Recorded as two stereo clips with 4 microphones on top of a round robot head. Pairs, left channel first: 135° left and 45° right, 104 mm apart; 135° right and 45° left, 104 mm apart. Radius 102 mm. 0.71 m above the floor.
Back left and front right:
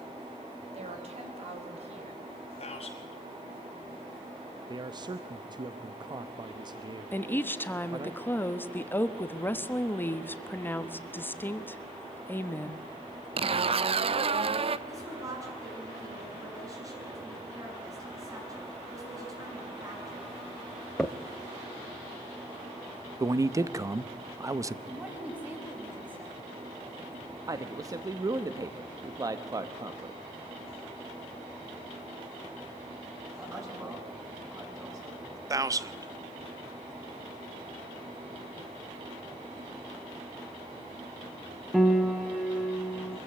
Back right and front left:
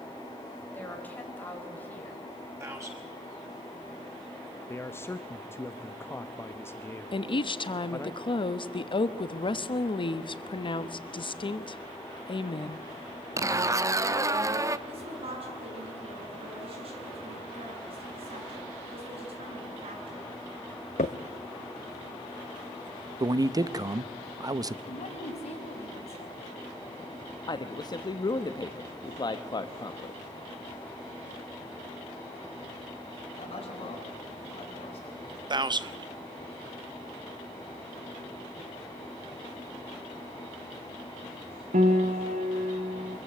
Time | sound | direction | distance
0.7 | a woman speaking | 65° right | 5 m
2.6 | a man speaking | 110° left | 5 m
4.7 | a man speaking | 75° right | 0.8 m
7.1 | a woman speaking | 155° right | 1.2 m
13.4 | a zipper | 15° right | 0.9 m
14.9 | a woman speaking | 15° left | 8 m
21.0 | a crack | 140° right | 0.7 m
23.2 | a man speaking | 5° left | 0.8 m
24.9 | a woman speaking | 120° right | 5 m
27.5 | a man speaking | 95° right | 1.0 m
33.4 | a man speaking | 105° right | 8 m
35.5 | a man speaking | 10° left | 1.2 m
41.7 | a piano | 50° left | 1.1 m